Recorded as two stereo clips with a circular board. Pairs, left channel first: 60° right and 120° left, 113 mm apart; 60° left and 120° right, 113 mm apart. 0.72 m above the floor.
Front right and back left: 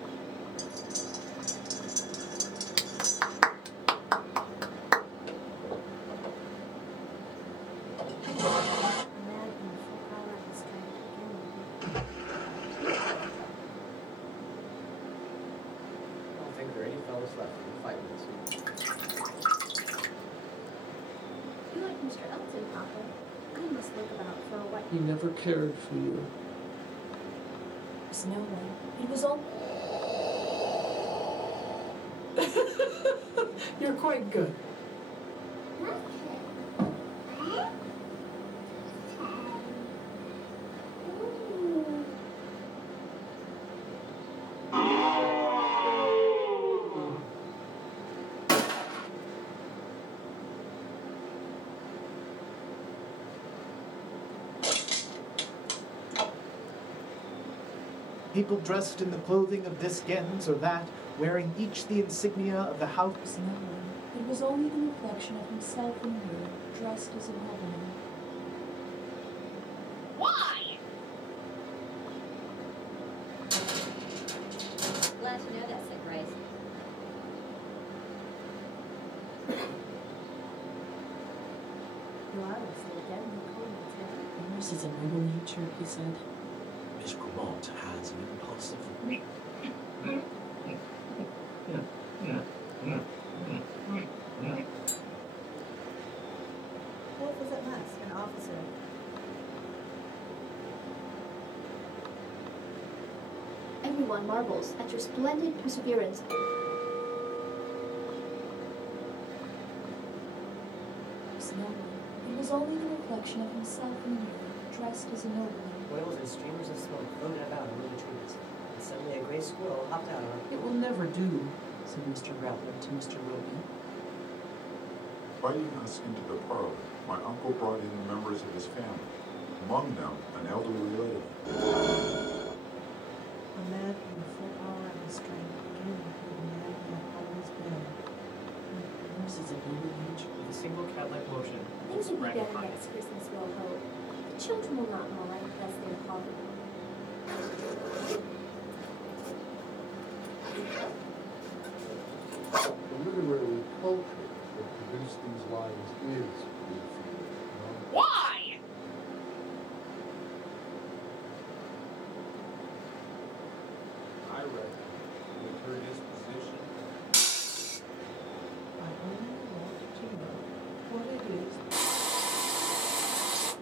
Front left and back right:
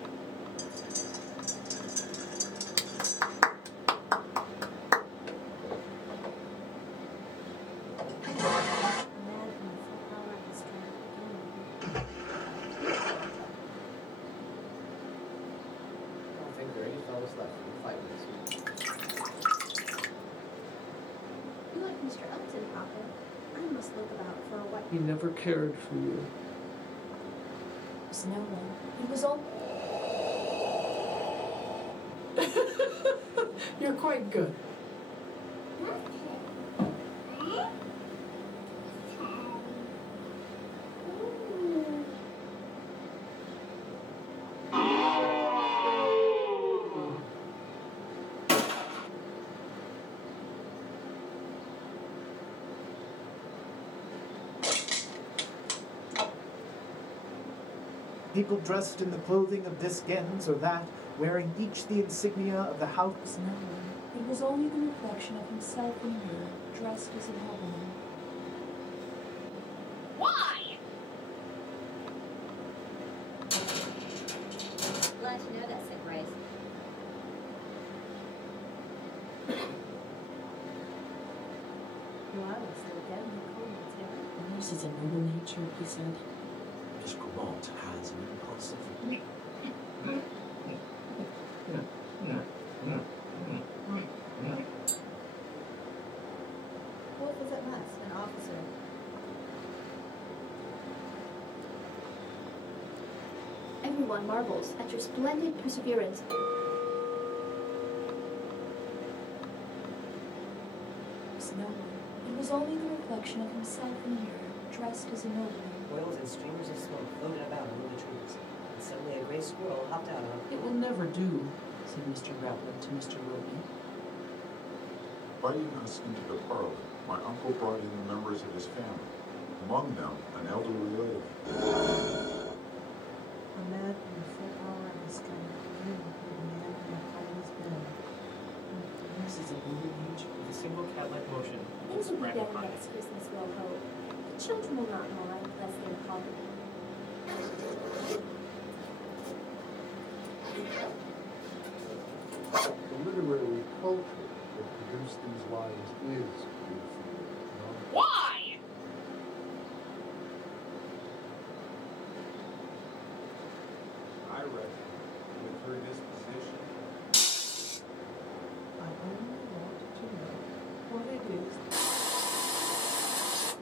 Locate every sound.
0.6 s cutlery clinking: 170° left, 0.9 m
2.8 s a clap: 165° right, 0.7 m
5.3 s a toilet flushing: 135° left, 1.2 m
9.1 s a woman speaking: 80° left, 0.8 m
11.8 s a splash: 75° right, 1.4 m
16.3 s a man speaking: 40° left, 1.2 m
18.5 s dripping: 20° right, 0.7 m
21.7 s a woman speaking: 70° left, 0.8 m
24.9 s a woman speaking: 130° left, 0.6 m
28.1 s a woman speaking: 70° right, 1.1 m
29.4 s breathing: 10° right, 0.5 m
32.0 s a giggle: 80° right, 1.4 m
35.8 s a child speaking: 75° left, 0.8 m
44.7 s a scream: 45° right, 1.2 m
48.5 s a gunshot: 110° right, 0.9 m
54.6 s crushing: 55° right, 1.3 m
58.3 s a man speaking: 135° right, 0.7 m
63.2 s a woman speaking: 125° left, 1.1 m
70.2 s a shout: 160° left, 0.9 m
73.5 s a cupboard door: 85° left, 0.8 m
75.2 s a woman speaking: 65° right, 1.8 m
79.5 s a cough: 20° right, 1.2 m
82.3 s a woman speaking: straight ahead, 0.8 m
84.4 s a woman speaking: 40° left, 1.1 m
86.9 s a man speaking: 155° right, 1.3 m
89.0 s a squeak: 160° right, 0.7 m
94.9 s tapping: 130° right, 1.6 m
97.2 s a woman speaking: 75° left, 0.8 m
103.8 s a woman speaking: 105° left, 0.7 m
106.3 s a clink: 80° right, 1.6 m
111.4 s a woman speaking: 150° left, 1.2 m
115.9 s a man speaking: 110° right, 1.7 m
120.5 s a woman speaking: 85° left, 0.8 m
125.4 s a man speaking: 120° right, 1.5 m
131.4 s a whoosh: 90° right, 0.6 m
133.6 s a woman speaking: 140° right, 0.6 m
139.0 s a woman speaking: 15° left, 0.6 m
140.4 s a man speaking: 105° right, 1.6 m
141.9 s a woman speaking: 70° right, 1.8 m
147.3 s a zipper: 115° right, 1.8 m
152.9 s a man speaking: 95° right, 1.4 m
157.9 s a shout: 110° right, 1.5 m
164.2 s a man speaking: 70° right, 1.6 m
167.1 s breaking glass: 55° left, 1.0 m
168.8 s a woman speaking: 125° left, 0.9 m
171.7 s frying: 155° right, 1.3 m